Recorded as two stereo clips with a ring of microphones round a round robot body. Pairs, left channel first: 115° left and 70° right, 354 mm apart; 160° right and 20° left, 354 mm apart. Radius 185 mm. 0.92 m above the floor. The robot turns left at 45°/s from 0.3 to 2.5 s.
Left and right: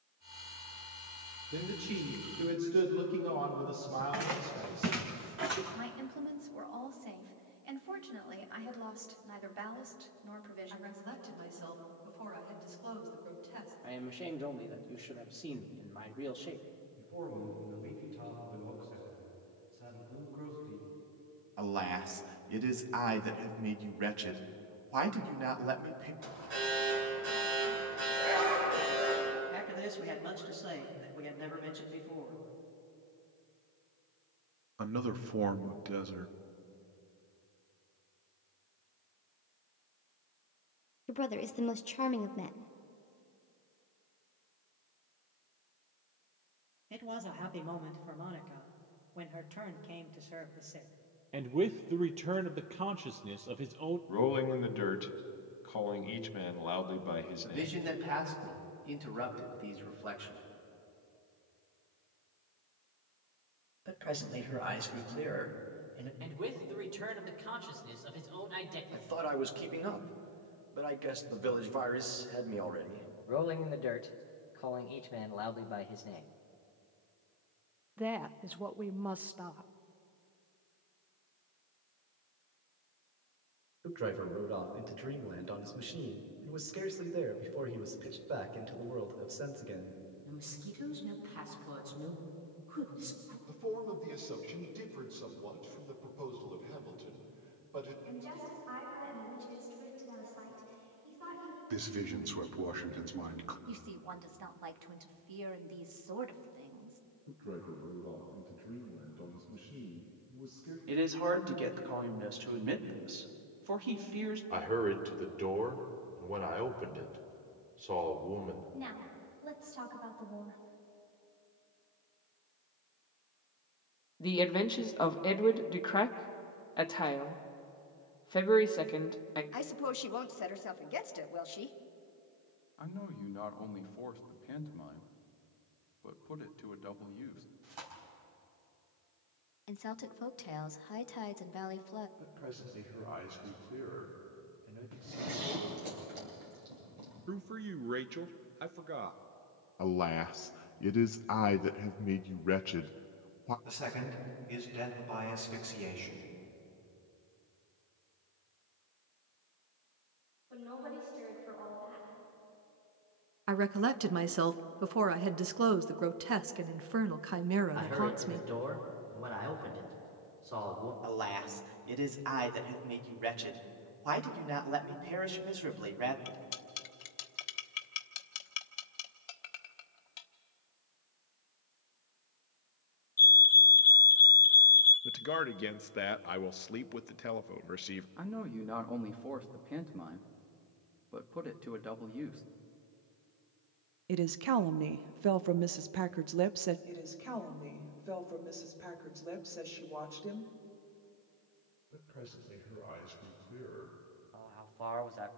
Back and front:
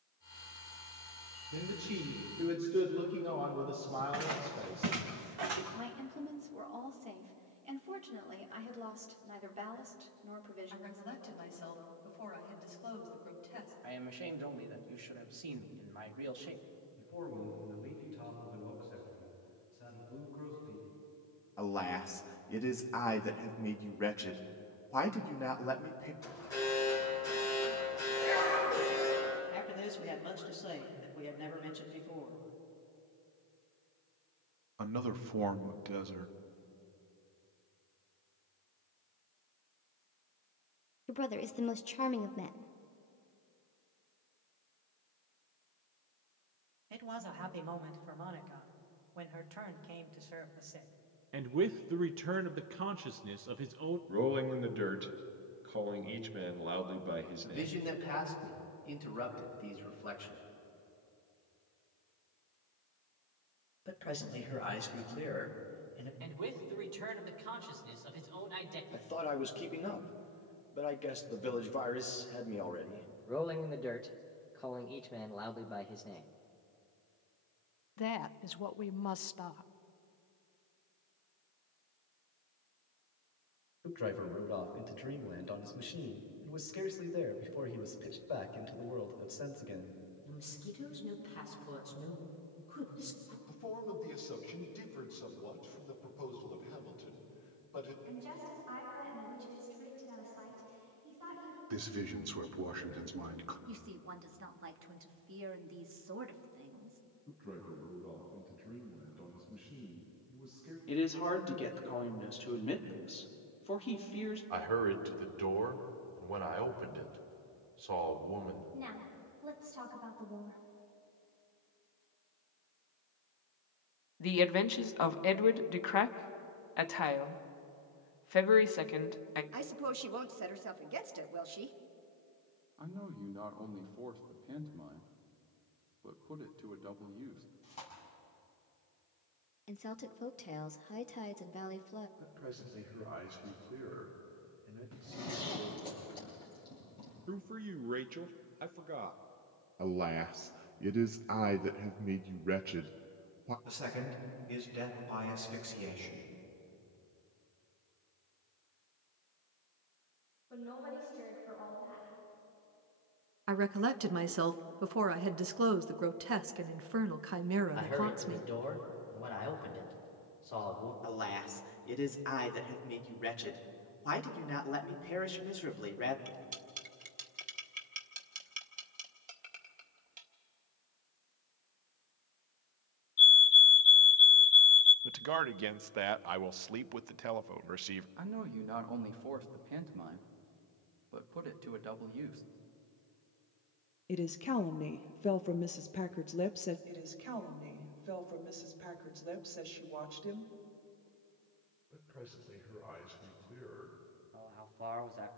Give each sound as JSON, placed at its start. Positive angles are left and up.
{"t": 1.5, "sound": "a man speaking", "azimuth_deg": -10, "distance_m": 3.0}
{"t": 4.0, "sound": "footsteps", "azimuth_deg": -35, "distance_m": 4.0}
{"t": 5.7, "sound": "a woman speaking", "azimuth_deg": -50, "distance_m": 3.0}
{"t": 10.7, "sound": "a woman speaking", "azimuth_deg": -110, "distance_m": 7.0}
{"t": 13.8, "sound": "a man speaking", "azimuth_deg": 10, "distance_m": 2.0}
{"t": 17.0, "sound": "a man speaking", "azimuth_deg": -110, "distance_m": 7.0}
{"t": 21.6, "sound": "a man speaking", "azimuth_deg": -75, "distance_m": 1.9}
{"t": 26.2, "sound": "an alarm", "azimuth_deg": -75, "distance_m": 6.0}
{"t": 29.5, "sound": "a man speaking", "azimuth_deg": -85, "distance_m": 8.5}
{"t": 34.8, "sound": "a man speaking", "azimuth_deg": -15, "distance_m": 1.2}
{"t": 41.1, "sound": "a woman speaking", "azimuth_deg": 160, "distance_m": 0.8}
{"t": 46.9, "sound": "a man speaking", "azimuth_deg": 5, "distance_m": 1.9}
{"t": 51.3, "sound": "a man speaking", "azimuth_deg": -5, "distance_m": 0.6}
{"t": 54.1, "sound": "a man speaking", "azimuth_deg": 80, "distance_m": 1.7}
{"t": 57.4, "sound": "a man speaking", "azimuth_deg": -90, "distance_m": 5.0}
{"t": 63.9, "sound": "a man speaking", "azimuth_deg": -85, "distance_m": 4.5}
{"t": 66.2, "sound": "a man speaking", "azimuth_deg": -10, "distance_m": 4.0}
{"t": 68.9, "sound": "a man speaking", "azimuth_deg": -85, "distance_m": 2.0}
{"t": 73.3, "sound": "a man speaking", "azimuth_deg": 115, "distance_m": 1.1}
{"t": 78.0, "sound": "a woman speaking", "azimuth_deg": -150, "distance_m": 0.8}
{"t": 83.8, "sound": "a man speaking", "azimuth_deg": -120, "distance_m": 4.0}
{"t": 90.2, "sound": "a woman speaking", "azimuth_deg": -85, "distance_m": 8.5}
{"t": 93.5, "sound": "a man speaking", "azimuth_deg": -105, "distance_m": 5.0}
{"t": 98.0, "sound": "a woman speaking", "azimuth_deg": -15, "distance_m": 9.0}
{"t": 101.7, "sound": "a man speaking", "azimuth_deg": -25, "distance_m": 2.5}
{"t": 103.7, "sound": "a woman speaking", "azimuth_deg": -35, "distance_m": 1.7}
{"t": 107.3, "sound": "a man speaking", "azimuth_deg": -65, "distance_m": 5.5}
{"t": 110.9, "sound": "a woman speaking", "azimuth_deg": -85, "distance_m": 2.5}
{"t": 114.5, "sound": "a man speaking", "azimuth_deg": 5, "distance_m": 2.5}
{"t": 118.7, "sound": "a woman speaking", "azimuth_deg": -55, "distance_m": 6.0}
{"t": 124.2, "sound": "a woman speaking", "azimuth_deg": -170, "distance_m": 1.2}
{"t": 129.5, "sound": "a woman speaking", "azimuth_deg": 70, "distance_m": 1.2}
{"t": 132.8, "sound": "a man speaking", "azimuth_deg": 100, "distance_m": 1.4}
{"t": 137.6, "sound": "tearing paper", "azimuth_deg": -85, "distance_m": 6.0}
{"t": 139.7, "sound": "a woman speaking", "azimuth_deg": 130, "distance_m": 1.2}
{"t": 142.2, "sound": "a man speaking", "azimuth_deg": -30, "distance_m": 2.5}
{"t": 144.9, "sound": "a zipper", "azimuth_deg": -80, "distance_m": 8.5}
{"t": 147.3, "sound": "a man speaking", "azimuth_deg": -30, "distance_m": 0.8}
{"t": 149.8, "sound": "a man speaking", "azimuth_deg": 80, "distance_m": 0.6}
{"t": 153.7, "sound": "a man speaking", "azimuth_deg": -50, "distance_m": 9.0}
{"t": 160.5, "sound": "a woman speaking", "azimuth_deg": -75, "distance_m": 10.0}
{"t": 163.5, "sound": "a woman speaking", "azimuth_deg": -25, "distance_m": 0.8}
{"t": 167.7, "sound": "a man speaking", "azimuth_deg": -115, "distance_m": 3.5}
{"t": 171.0, "sound": "a man speaking", "azimuth_deg": -95, "distance_m": 2.0}
{"t": 176.2, "sound": "cutlery clinking", "azimuth_deg": 95, "distance_m": 1.2}
{"t": 183.2, "sound": "a fire alarm", "azimuth_deg": -170, "distance_m": 2.0}
{"t": 185.1, "sound": "a man speaking", "azimuth_deg": 50, "distance_m": 0.6}
{"t": 188.2, "sound": "a man speaking", "azimuth_deg": 20, "distance_m": 1.4}
{"t": 194.1, "sound": "a woman speaking", "azimuth_deg": -90, "distance_m": 0.6}
{"t": 196.9, "sound": "a woman speaking", "azimuth_deg": 15, "distance_m": 2.5}
{"t": 201.9, "sound": "a man speaking", "azimuth_deg": -65, "distance_m": 4.0}
{"t": 204.3, "sound": "a man speaking", "azimuth_deg": -45, "distance_m": 1.6}